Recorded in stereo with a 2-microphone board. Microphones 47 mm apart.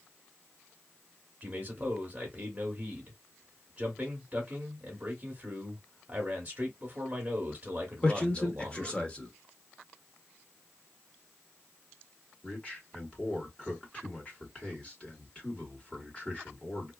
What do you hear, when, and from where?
1.4 s a man speaking: 30° right (ahead or behind), 0.9 m
8.0 s a man speaking: 20° left (ahead or behind), 0.8 m
12.4 s a man speaking: 25° left (ahead or behind), 1.5 m